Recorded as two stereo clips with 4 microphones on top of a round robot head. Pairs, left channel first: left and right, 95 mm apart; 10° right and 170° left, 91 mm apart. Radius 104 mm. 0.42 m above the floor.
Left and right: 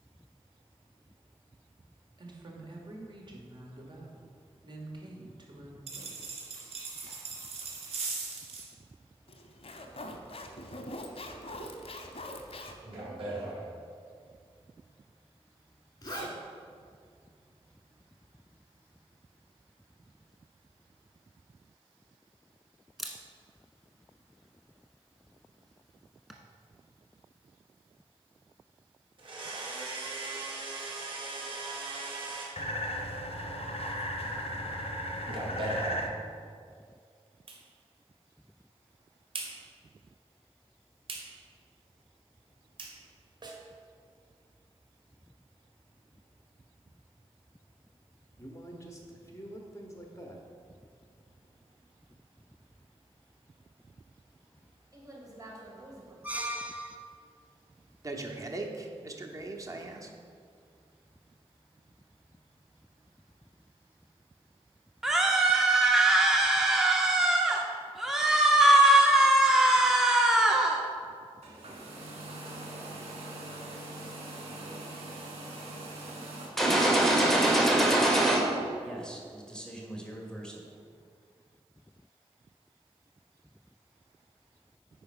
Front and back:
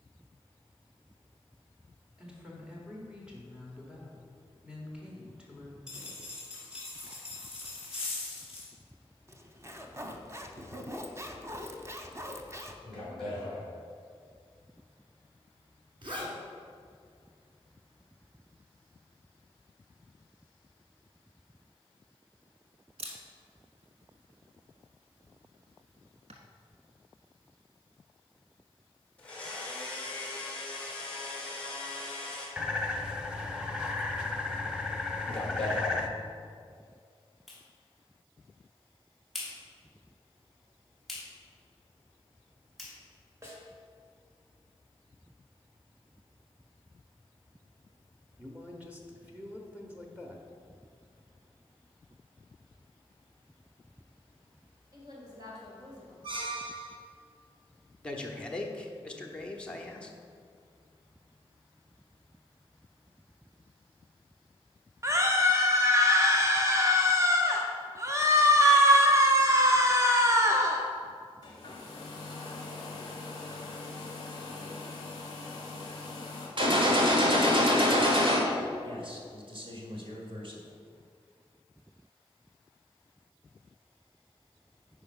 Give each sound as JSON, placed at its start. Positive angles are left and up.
{"t": 2.2, "sound": "a woman speaking", "azimuth_deg": -110, "distance_m": 1.8}
{"t": 5.9, "sound": "a dropped coin", "azimuth_deg": -105, "distance_m": 1.9}
{"t": 9.3, "sound": "a zipper", "azimuth_deg": 110, "distance_m": 0.6}
{"t": 12.8, "sound": "a man speaking", "azimuth_deg": -95, "distance_m": 3.0}
{"t": 16.0, "sound": "a zipper", "azimuth_deg": 140, "distance_m": 1.8}
{"t": 23.0, "sound": "a camera shutter", "azimuth_deg": 180, "distance_m": 1.0}
{"t": 29.2, "sound": "a blender", "azimuth_deg": -85, "distance_m": 2.0}
{"t": 32.6, "sound": "a bird", "azimuth_deg": 90, "distance_m": 0.9}
{"t": 35.3, "sound": "a man speaking", "azimuth_deg": -85, "distance_m": 1.5}
{"t": 37.5, "sound": "a clap", "azimuth_deg": -100, "distance_m": 1.6}
{"t": 43.4, "sound": "a snare drum", "azimuth_deg": -130, "distance_m": 1.6}
{"t": 48.4, "sound": "a man speaking", "azimuth_deg": 115, "distance_m": 1.1}
{"t": 54.9, "sound": "a woman speaking", "azimuth_deg": -140, "distance_m": 2.5}
{"t": 56.2, "sound": "a squeak", "azimuth_deg": -165, "distance_m": 1.0}
{"t": 58.0, "sound": "a man speaking", "azimuth_deg": -80, "distance_m": 1.1}
{"t": 65.0, "sound": "a scream", "azimuth_deg": -175, "distance_m": 0.8}
{"t": 71.4, "sound": "a hair dryer", "azimuth_deg": -60, "distance_m": 1.7}
{"t": 76.6, "sound": "a gunshot", "azimuth_deg": 175, "distance_m": 1.5}
{"t": 78.8, "sound": "a man speaking", "azimuth_deg": 170, "distance_m": 1.7}